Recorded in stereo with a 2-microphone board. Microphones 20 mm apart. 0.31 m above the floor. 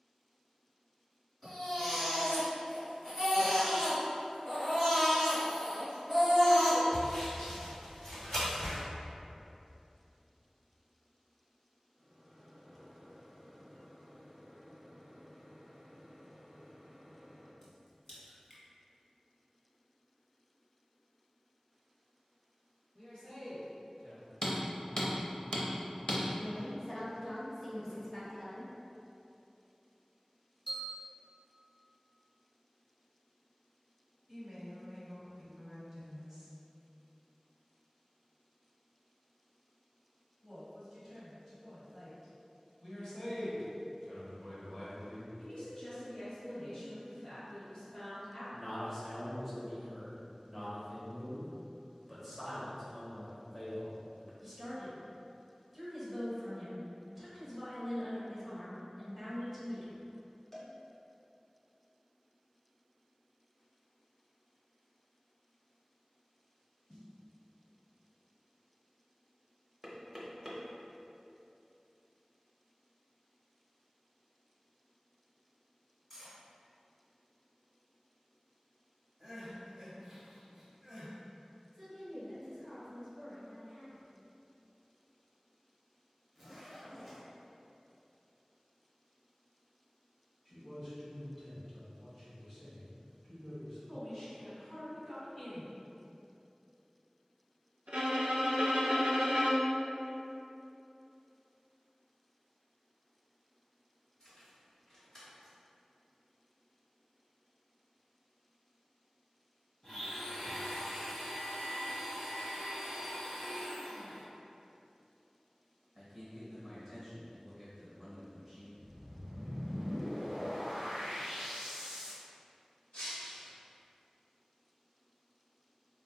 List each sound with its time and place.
1.4 s a baby crying: 10° left (ahead or behind), 1.5 m
6.9 s sawing: 30° left (ahead or behind), 2.0 m
12.0 s a microwave: 10° left (ahead or behind), 0.9 m
17.6 s a crack: 20° left (ahead or behind), 0.9 m
22.9 s a man speaking: 50° left (ahead or behind), 1.4 m
24.4 s hammering: 35° left (ahead or behind), 0.6 m
26.4 s a woman speaking: 20° left (ahead or behind), 0.9 m
30.7 s a bell: 5° left (ahead or behind), 1.4 m
34.3 s a woman speaking: 5° right (ahead or behind), 1.8 m
40.4 s a woman speaking: centre (ahead or behind), 1.8 m
42.8 s a man speaking: 25° left (ahead or behind), 0.9 m
45.4 s a woman speaking: 40° left (ahead or behind), 1.5 m
48.5 s a man speaking: 10° right (ahead or behind), 0.9 m
54.4 s a woman speaking: 10° right (ahead or behind), 0.9 m
60.5 s a cowbell: 20° left (ahead or behind), 0.6 m
66.9 s a snare drum: 40° left (ahead or behind), 1.4 m
69.8 s knocking: 25° right (ahead or behind), 0.6 m
76.1 s cutlery clinking: 10° left (ahead or behind), 1.6 m
79.2 s crying: 15° right (ahead or behind), 1.4 m
81.7 s a woman speaking: 25° right (ahead or behind), 1.9 m
86.3 s a zipper: 5° right (ahead or behind), 0.8 m
90.5 s a man speaking: 10° left (ahead or behind), 1.4 m
93.9 s a woman speaking: 15° left (ahead or behind), 1.8 m
97.9 s a violin: 80° right, 0.5 m
104.2 s keys jangling: 25° left (ahead or behind), 1.7 m
109.8 s a blender: 40° left (ahead or behind), 1.0 m
116.0 s a man speaking: 15° right (ahead or behind), 1.2 m
118.8 s a whoosh: 30° right (ahead or behind), 1.8 m
122.9 s breaking glass: 75° left (ahead or behind), 1.1 m